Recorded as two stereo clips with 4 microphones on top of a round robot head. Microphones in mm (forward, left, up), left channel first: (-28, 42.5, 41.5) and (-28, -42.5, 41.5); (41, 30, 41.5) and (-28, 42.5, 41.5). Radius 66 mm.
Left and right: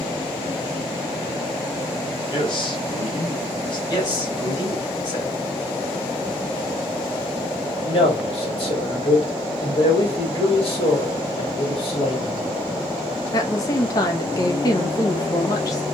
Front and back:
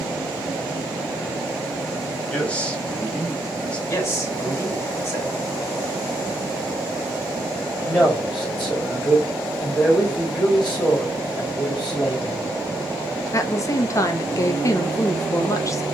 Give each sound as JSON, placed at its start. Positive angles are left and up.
{"t": 2.3, "sound": "a man speaking", "azimuth_deg": 60, "distance_m": 2.0}
{"t": 3.9, "sound": "a man speaking", "azimuth_deg": 45, "distance_m": 2.5}
{"t": 7.8, "sound": "a man speaking", "azimuth_deg": 70, "distance_m": 3.0}
{"t": 13.3, "sound": "a woman speaking", "azimuth_deg": 35, "distance_m": 0.7}